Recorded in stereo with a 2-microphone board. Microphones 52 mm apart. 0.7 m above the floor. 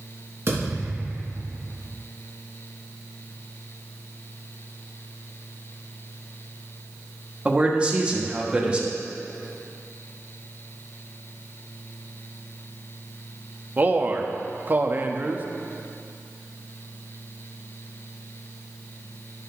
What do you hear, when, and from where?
0.5 s a thud: 50° right (ahead or behind), 3.5 m
7.5 s a man speaking: 20° right (ahead or behind), 1.3 m
13.8 s a man speaking: 35° right (ahead or behind), 0.7 m